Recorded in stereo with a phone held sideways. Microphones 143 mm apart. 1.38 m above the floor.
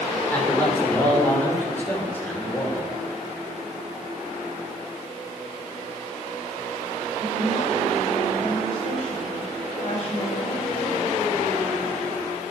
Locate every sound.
0.3 s a man speaking: 10° left (ahead or behind), 6 m; by 2.9 s 15° left (ahead or behind), 8 m
7.2 s a woman speaking: 45° left (ahead or behind), 8 m